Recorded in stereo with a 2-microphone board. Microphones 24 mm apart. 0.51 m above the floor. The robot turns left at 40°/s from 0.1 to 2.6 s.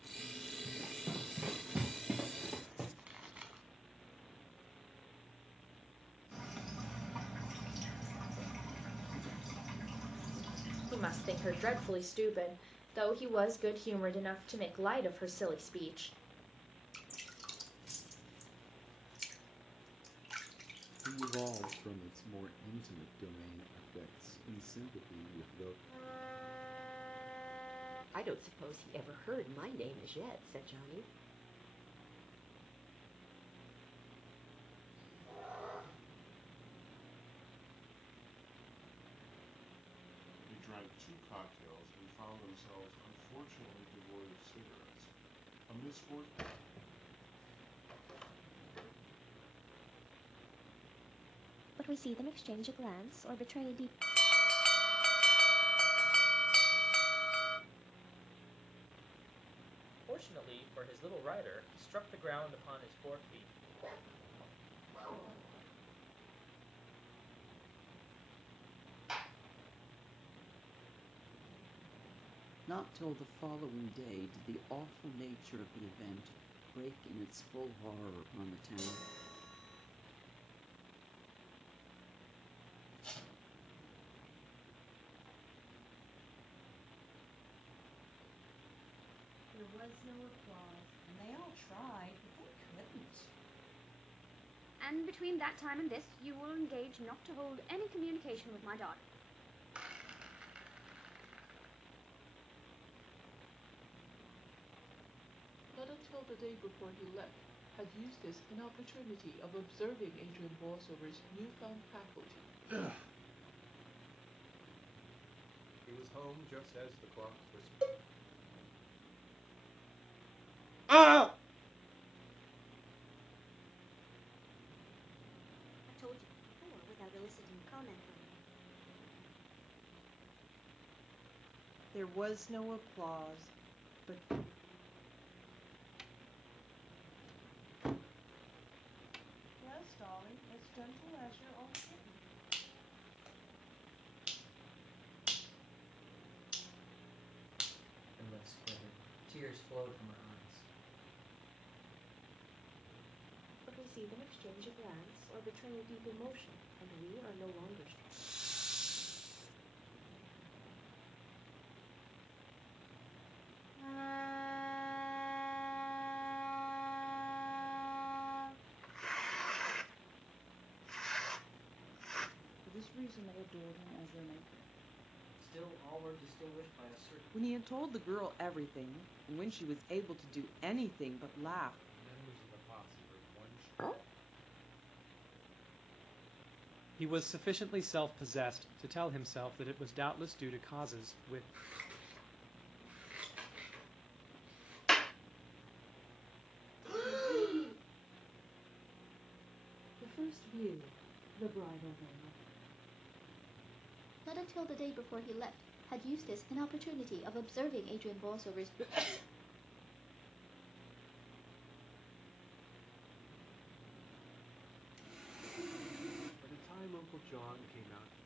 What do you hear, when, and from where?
0.7 s running footsteps: 75° right (ahead or behind), 6.5 m; by 2.9 s 15° right (ahead or behind), 8 m
3.0 s a pop: 55° right (ahead or behind), 2.5 m
6.3 s dripping: 10° right (ahead or behind), 5.5 m
10.9 s a woman speaking: 5° left (ahead or behind), 1.8 m
16.9 s dripping: 5° left (ahead or behind), 1.7 m
21.1 s a man speaking: 30° left (ahead or behind), 1.0 m
25.8 s a flute: 50° left (ahead or behind), 1.0 m
28.1 s a woman speaking: 55° right (ahead or behind), 1.3 m
35.0 s a cat meowing: 70° right (ahead or behind), 7.5 m
40.5 s a man speaking: 15° left (ahead or behind), 3.5 m
46.4 s a sliding door: 30° left (ahead or behind), 0.5 m
51.8 s a woman speaking: 20° left (ahead or behind), 0.7 m
54.0 s an alarm: 30° left (ahead or behind), 0.7 m
60.1 s a man speaking: 15° right (ahead or behind), 1.7 m
63.6 s a zipper: 75° right (ahead or behind), 6 m
69.1 s a gunshot: 20° right (ahead or behind), 3 m
72.7 s a woman speaking: 10° left (ahead or behind), 0.9 m
78.8 s a chime: 35° left (ahead or behind), 3.5 m
83.0 s tape being pulled: 40° left (ahead or behind), 4 m
89.5 s a woman speaking: 80° right, 5 m
91.0 s a woman speaking: 55° left (ahead or behind), 3 m
94.8 s a woman speaking: 25° right (ahead or behind), 1.0 m
99.8 s a rattle: 45° right (ahead or behind), 1.6 m
105.8 s a woman speaking: 25° left (ahead or behind), 2 m
112.7 s a gasp: 80° right, 2 m
115.9 s a man speaking: 5° right (ahead or behind), 2.5 m
117.8 s a cowbell: 40° right (ahead or behind), 1.8 m
120.9 s a scream: 25° right (ahead or behind), 1.1 m
125.9 s a woman speaking: 10° left (ahead or behind), 1.7 m
131.9 s a woman speaking: 5° right (ahead or behind), 1.4 m
134.3 s a cupboard door: 20° right (ahead or behind), 0.6 m
139.6 s a woman speaking: 50° left (ahead or behind), 2.5 m
141.7 s a finger snap: 40° right (ahead or behind), 2.5 m
148.2 s a man speaking: 35° right (ahead or behind), 7.5 m
153.7 s a woman speaking: 55° right (ahead or behind), 2.0 m
158.1 s a hiss: 25° right (ahead or behind), 1.0 m
163.8 s a flute: 55° left (ahead or behind), 1.3 m
168.8 s tearing paper: 25° left (ahead or behind), 1.1 m
172.7 s a woman speaking: 25° left (ahead or behind), 1.3 m
175.4 s a man speaking: 40° right (ahead or behind), 4.5 m
177.3 s a woman speaking: 10° right (ahead or behind), 0.8 m
181.9 s a man speaking: 40° right (ahead or behind), 3 m
183.8 s a clink: 45° left (ahead or behind), 0.7 m
187.0 s a man speaking: 30° right (ahead or behind), 0.7 m
191.5 s scissors: 70° right (ahead or behind), 3.5 m
194.9 s a clap: 20° left (ahead or behind), 0.9 m
196.8 s breathing: 10° right (ahead or behind), 2 m
200.0 s a woman speaking: 45° right (ahead or behind), 1.8 m
204.3 s a woman speaking: 35° left (ahead or behind), 1.4 m
208.8 s a sneeze: 35° right (ahead or behind), 1.3 m
215.0 s sawing: 30° right (ahead or behind), 2.5 m
216.4 s a man speaking: 50° left (ahead or behind), 1.5 m